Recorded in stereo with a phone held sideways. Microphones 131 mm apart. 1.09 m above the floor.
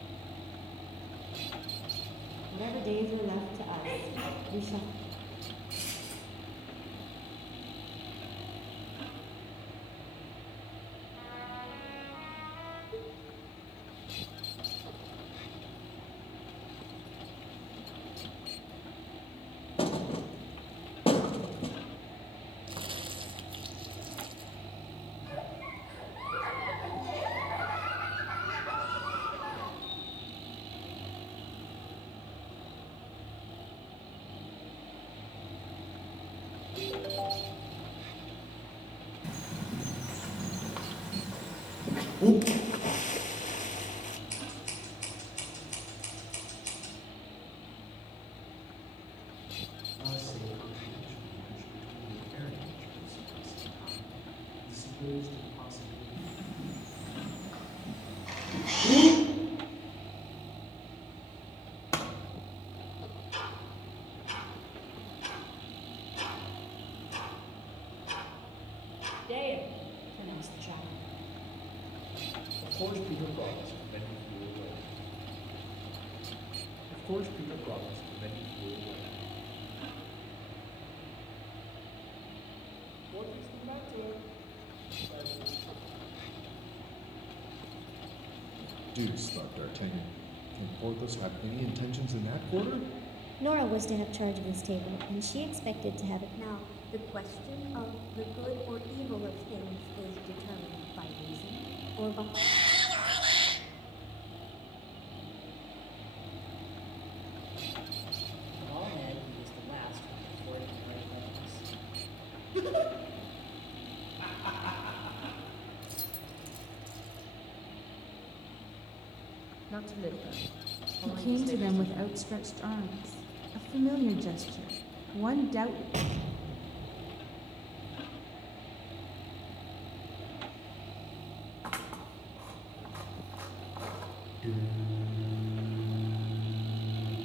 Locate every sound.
2.5 s a woman speaking: 55° right (ahead or behind), 1.6 m
3.8 s a sneeze: 15° left (ahead or behind), 6 m
5.7 s a rattle: 70° left (ahead or behind), 5 m
11.2 s a trumpet: 10° right (ahead or behind), 4 m
12.9 s a cowbell: 35° left (ahead or behind), 1.2 m
19.8 s a thud: 45° left (ahead or behind), 0.9 m
22.7 s a crack: 40° right (ahead or behind), 0.6 m
25.2 s a giggle: 20° left (ahead or behind), 2.5 m
29.8 s a chime: 80° left, 4 m
36.8 s a ringtone: 10° left (ahead or behind), 1.1 m
39.2 s a bird: 5° right (ahead or behind), 2.0 m
42.4 s a splash: 75° left (ahead or behind), 0.7 m
44.3 s scissors: 70° left (ahead or behind), 5.5 m
50.0 s a man speaking: 25° left (ahead or behind), 3.5 m
56.2 s a bird: 25° left (ahead or behind), 6 m
58.3 s a camera shutter: 5° left (ahead or behind), 5.5 m
61.9 s a pop: 25° left (ahead or behind), 1.4 m
63.3 s ticking: 65° left (ahead or behind), 3.5 m
69.3 s a woman speaking: 60° right (ahead or behind), 2 m
72.6 s a man speaking: 65° left (ahead or behind), 2 m
76.9 s a man speaking: 20° right (ahead or behind), 1.3 m
83.1 s a woman speaking: 65° right (ahead or behind), 1.7 m
88.6 s a man speaking: 50° right (ahead or behind), 1.0 m
93.4 s a woman speaking: 55° right (ahead or behind), 0.8 m
96.4 s a woman speaking: 20° left (ahead or behind), 1.3 m
102.3 s a shout: 40° right (ahead or behind), 0.7 m
108.6 s a man speaking: 70° right (ahead or behind), 1.6 m
112.5 s a giggle: 65° right (ahead or behind), 1.3 m
114.2 s laughter: 50° left (ahead or behind), 1.2 m
115.8 s keys jangling: 40° right (ahead or behind), 0.9 m
119.7 s a woman speaking: 5° left (ahead or behind), 1.1 m
121.0 s a woman speaking: 25° right (ahead or behind), 0.6 m
125.9 s an explosion: 65° right (ahead or behind), 0.5 m
131.6 s scissors: 15° right (ahead or behind), 1.2 m
134.4 s singing: 5° left (ahead or behind), 2 m